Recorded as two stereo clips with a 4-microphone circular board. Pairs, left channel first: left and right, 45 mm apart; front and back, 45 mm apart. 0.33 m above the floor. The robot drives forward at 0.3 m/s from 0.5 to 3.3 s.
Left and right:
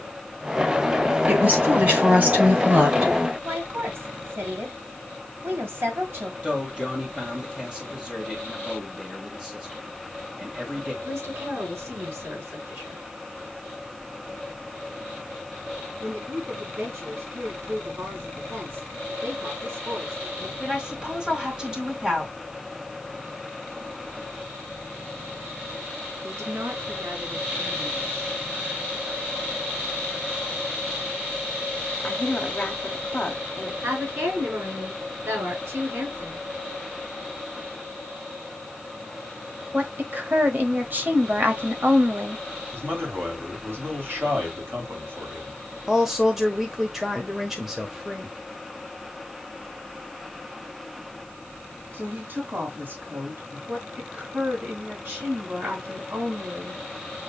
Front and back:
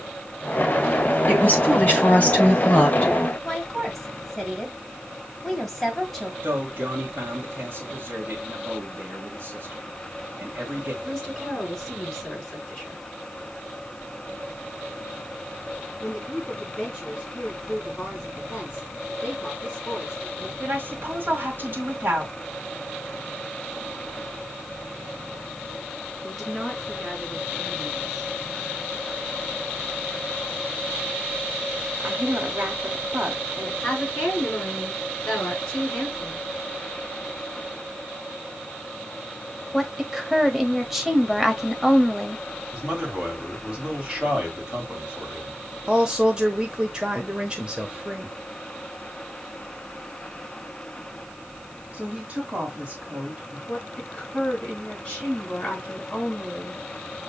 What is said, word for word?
It was foolish for us to have loved. Why, of course, said Edith. We know several children. So Johnny found the castle deserted and abode there with his sister. And every day... Mister Carroll will see you, sir, said Fisher. When the group of adventurers peered through the bars of the fence, they thought this forest... Then I suppose I'll have to do without. They did not forget it as enemies. I hear a rat with a club. And have a care, Eulalie. Thou art too handsome. What occurred in your chamber I can only... His mother, however, was a little shy of the compliment for him. All soldier weakly tried to wrench himself free. So he took off his coat. What occurred in your chamber I can only...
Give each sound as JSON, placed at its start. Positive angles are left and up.
{"t": 1.3, "sound": "a woman speaking", "azimuth_deg": -45, "distance_m": 2.5}
{"t": 3.5, "sound": "a woman speaking", "azimuth_deg": -85, "distance_m": 1.9}
{"t": 6.4, "sound": "a man speaking", "azimuth_deg": -175, "distance_m": 1.6}
{"t": 11.0, "sound": "a woman speaking", "azimuth_deg": -80, "distance_m": 4.0}
{"t": 16.0, "sound": "a woman speaking", "azimuth_deg": -65, "distance_m": 3.0}
{"t": 20.6, "sound": "a woman speaking", "azimuth_deg": -160, "distance_m": 2.0}
{"t": 26.2, "sound": "a woman speaking", "azimuth_deg": -85, "distance_m": 3.5}
{"t": 32.0, "sound": "a woman speaking", "azimuth_deg": 150, "distance_m": 1.4}
{"t": 33.8, "sound": "a woman speaking", "azimuth_deg": -75, "distance_m": 4.0}
{"t": 39.7, "sound": "a woman speaking", "azimuth_deg": -95, "distance_m": 1.1}
{"t": 42.7, "sound": "a man speaking", "azimuth_deg": -105, "distance_m": 2.5}
{"t": 45.9, "sound": "a man speaking", "azimuth_deg": -165, "distance_m": 0.8}
{"t": 51.9, "sound": "a woman speaking", "azimuth_deg": -120, "distance_m": 1.9}
{"t": 53.7, "sound": "a woman speaking", "azimuth_deg": -65, "distance_m": 3.0}